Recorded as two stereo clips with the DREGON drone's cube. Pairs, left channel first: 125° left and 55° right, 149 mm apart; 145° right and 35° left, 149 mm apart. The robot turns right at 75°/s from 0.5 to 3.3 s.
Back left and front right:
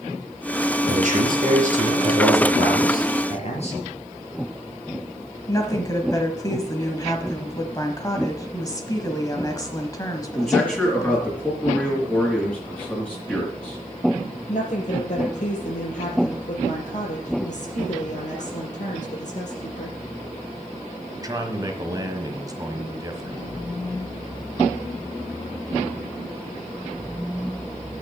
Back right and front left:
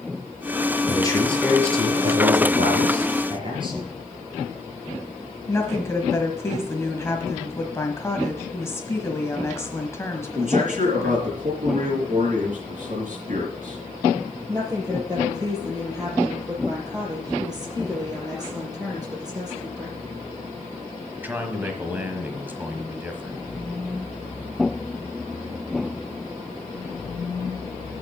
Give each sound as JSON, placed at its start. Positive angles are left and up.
{"t": 0.9, "sound": "a man speaking", "azimuth_deg": -95, "distance_m": 4.0}
{"t": 5.5, "sound": "a woman speaking", "azimuth_deg": 160, "distance_m": 1.3}
{"t": 10.3, "sound": "a man speaking", "azimuth_deg": 45, "distance_m": 3.5}
{"t": 14.5, "sound": "a woman speaking", "azimuth_deg": 95, "distance_m": 5.5}
{"t": 21.2, "sound": "a man speaking", "azimuth_deg": -30, "distance_m": 1.4}